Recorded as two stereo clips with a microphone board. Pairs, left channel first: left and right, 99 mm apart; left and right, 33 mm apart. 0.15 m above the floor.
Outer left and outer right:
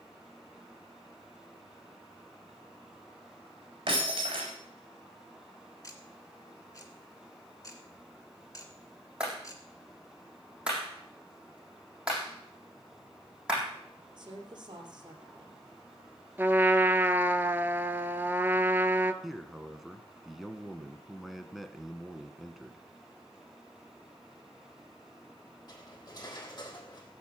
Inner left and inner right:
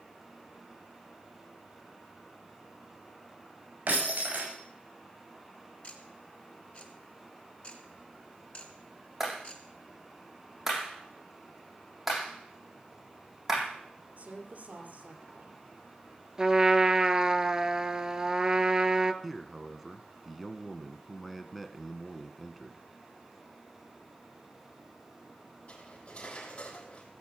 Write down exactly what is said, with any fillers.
Serve the sauce somehow. Here, however, the young woman whom I had met in the morning entered.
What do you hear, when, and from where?
3.9 s breaking glass: 50° right (ahead or behind), 6.5 m
5.8 s ticking: 35° left (ahead or behind), 2 m
9.2 s a clap: 10° right (ahead or behind), 6.5 m
14.2 s a woman speaking: 45° right (ahead or behind), 3.5 m
16.4 s a trumpet: 20° right (ahead or behind), 0.8 m
19.2 s a man speaking: centre (ahead or behind), 1.1 m
25.7 s cutlery clinking: 40° left (ahead or behind), 3.5 m